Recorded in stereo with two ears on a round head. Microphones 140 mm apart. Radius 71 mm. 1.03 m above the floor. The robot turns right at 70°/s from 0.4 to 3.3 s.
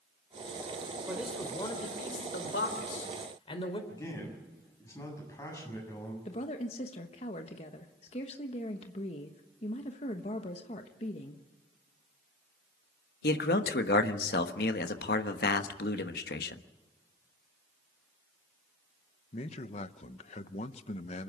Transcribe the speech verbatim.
For this was one of the feasts of Bacchus, and the women... Again, it's not the passionate going... The brother and sister cowered together, scarcely daring to breathe. You might have heard Barbara's heart beating. He had grown to regard himself merely as a part of a vast blue demonstration. Major Lackland had once been a man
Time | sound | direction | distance
1.1 | a man speaking | 15° right | 3 m
3.9 | a man speaking | 20° left (ahead or behind) | 7.5 m
6.2 | a woman speaking | 40° left (ahead or behind) | 1.1 m
13.2 | a man speaking | 65° left (ahead or behind) | 1.2 m
19.3 | a man speaking | 45° left (ahead or behind) | 0.8 m